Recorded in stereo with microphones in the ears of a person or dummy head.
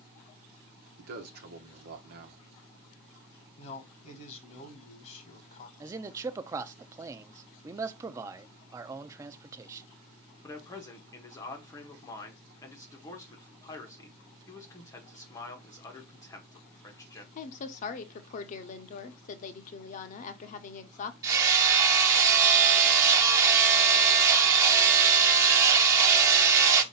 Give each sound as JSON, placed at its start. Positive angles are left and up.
{"t": 1.0, "sound": "a man speaking", "side_deg": -50, "distance_m": 1.2}
{"t": 3.6, "sound": "a man speaking", "side_deg": 40, "distance_m": 1.2}
{"t": 5.8, "sound": "a man speaking", "side_deg": -20, "distance_m": 0.5}
{"t": 10.4, "sound": "a man speaking", "side_deg": 25, "distance_m": 1.4}
{"t": 17.4, "sound": "a woman speaking", "side_deg": 45, "distance_m": 0.9}
{"t": 21.2, "sound": "hammering", "side_deg": -20, "distance_m": 0.7}